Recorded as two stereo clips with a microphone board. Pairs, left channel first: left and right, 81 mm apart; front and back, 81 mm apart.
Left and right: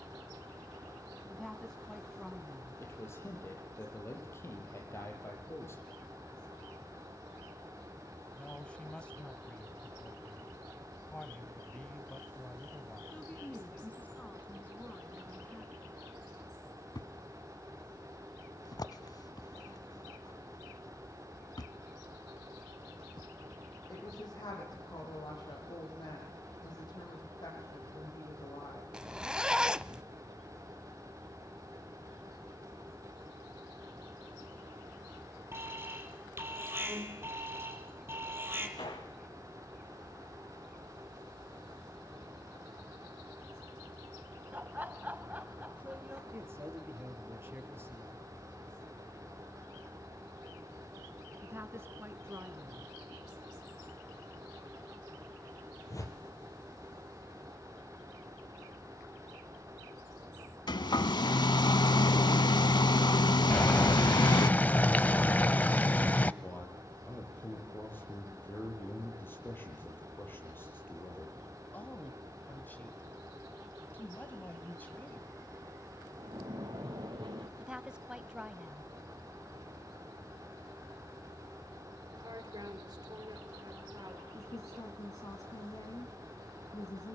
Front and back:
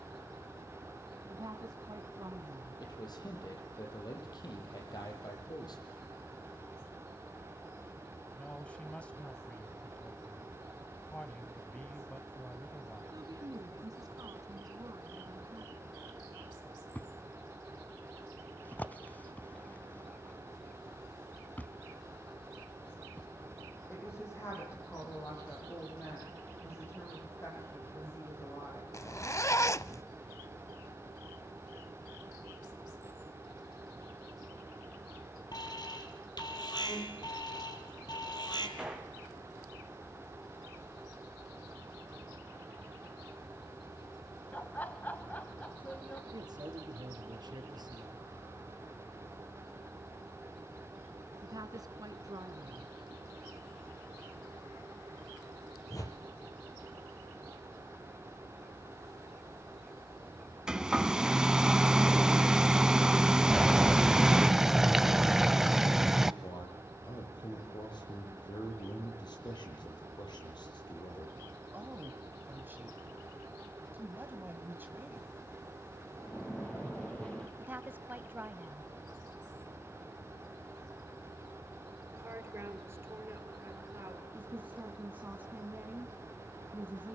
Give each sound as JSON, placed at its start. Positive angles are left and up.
{"t": 1.3, "sound": "a woman speaking", "azimuth_deg": 180, "distance_m": 1.6}
{"t": 2.8, "sound": "a man speaking", "azimuth_deg": 30, "distance_m": 6.0}
{"t": 8.4, "sound": "a man speaking", "azimuth_deg": 40, "distance_m": 1.0}
{"t": 13.1, "sound": "a woman speaking", "azimuth_deg": 155, "distance_m": 2.5}
{"t": 16.9, "sound": "a thud", "azimuth_deg": 65, "distance_m": 0.8}
{"t": 23.9, "sound": "a woman speaking", "azimuth_deg": 55, "distance_m": 8.0}
{"t": 28.9, "sound": "a zipper", "azimuth_deg": -20, "distance_m": 0.6}
{"t": 35.5, "sound": "an alarm", "azimuth_deg": -30, "distance_m": 3.5}
{"t": 38.8, "sound": "a gunshot", "azimuth_deg": 95, "distance_m": 4.0}
{"t": 44.5, "sound": "laughter", "azimuth_deg": -45, "distance_m": 1.3}
{"t": 46.3, "sound": "a man speaking", "azimuth_deg": -150, "distance_m": 4.5}
{"t": 51.4, "sound": "a woman speaking", "azimuth_deg": -145, "distance_m": 2.5}
{"t": 55.9, "sound": "a whoosh", "azimuth_deg": 45, "distance_m": 3.5}
{"t": 60.7, "sound": "a hair dryer", "azimuth_deg": 100, "distance_m": 0.6}
{"t": 63.5, "sound": "boiling", "azimuth_deg": 105, "distance_m": 0.7}
{"t": 66.4, "sound": "a man speaking", "azimuth_deg": 25, "distance_m": 7.5}
{"t": 71.7, "sound": "a woman speaking", "azimuth_deg": 135, "distance_m": 1.8}
{"t": 76.2, "sound": "a splash", "azimuth_deg": -75, "distance_m": 3.5}
{"t": 77.6, "sound": "a woman speaking", "azimuth_deg": -150, "distance_m": 1.1}
{"t": 82.1, "sound": "a woman speaking", "azimuth_deg": -120, "distance_m": 4.5}
{"t": 84.3, "sound": "a woman speaking", "azimuth_deg": 115, "distance_m": 2.0}